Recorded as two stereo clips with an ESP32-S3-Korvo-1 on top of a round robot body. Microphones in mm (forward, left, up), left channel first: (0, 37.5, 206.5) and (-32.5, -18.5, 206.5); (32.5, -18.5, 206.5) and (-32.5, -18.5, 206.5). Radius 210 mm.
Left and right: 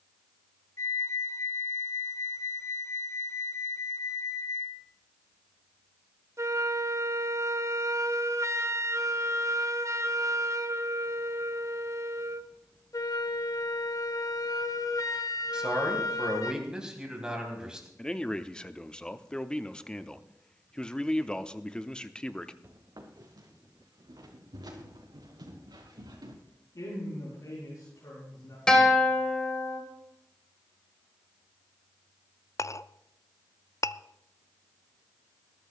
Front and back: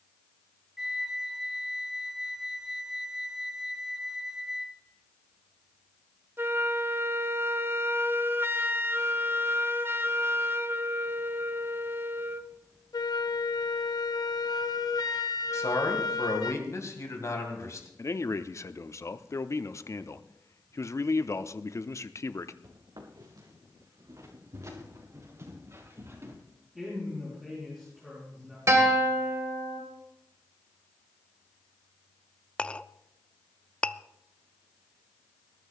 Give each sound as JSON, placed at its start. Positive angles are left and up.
{"t": 0.8, "sound": "a flute", "azimuth_deg": 95, "distance_m": 1.2}
{"t": 6.4, "sound": "a flute", "azimuth_deg": -135, "distance_m": 1.2}
{"t": 12.9, "sound": "a flute", "azimuth_deg": 25, "distance_m": 0.5}
{"t": 15.5, "sound": "a man speaking", "azimuth_deg": -40, "distance_m": 3.0}
{"t": 18.0, "sound": "a man speaking", "azimuth_deg": -10, "distance_m": 1.0}
{"t": 22.6, "sound": "footsteps", "azimuth_deg": -160, "distance_m": 2.5}
{"t": 26.8, "sound": "a woman speaking", "azimuth_deg": 95, "distance_m": 5.5}
{"t": 28.7, "sound": "a guitar", "azimuth_deg": 135, "distance_m": 2.5}
{"t": 32.6, "sound": "a clink", "azimuth_deg": 70, "distance_m": 0.6}